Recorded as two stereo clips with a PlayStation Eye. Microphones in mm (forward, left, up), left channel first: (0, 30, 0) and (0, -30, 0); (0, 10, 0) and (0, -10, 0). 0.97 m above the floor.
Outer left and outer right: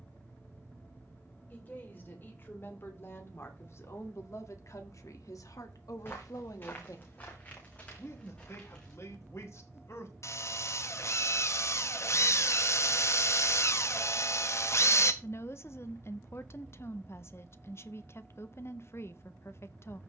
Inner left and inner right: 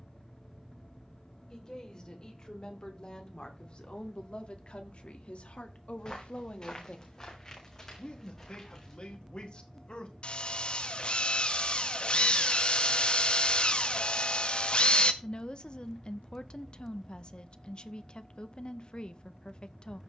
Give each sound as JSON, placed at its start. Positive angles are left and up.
{"t": 1.5, "sound": "a woman speaking", "side_deg": 30, "distance_m": 3.5}
{"t": 6.0, "sound": "footsteps", "side_deg": 40, "distance_m": 4.0}
{"t": 8.0, "sound": "a man speaking", "side_deg": 50, "distance_m": 2.0}
{"t": 10.2, "sound": "a drill", "side_deg": 50, "distance_m": 0.8}
{"t": 15.2, "sound": "a woman speaking", "side_deg": 45, "distance_m": 0.6}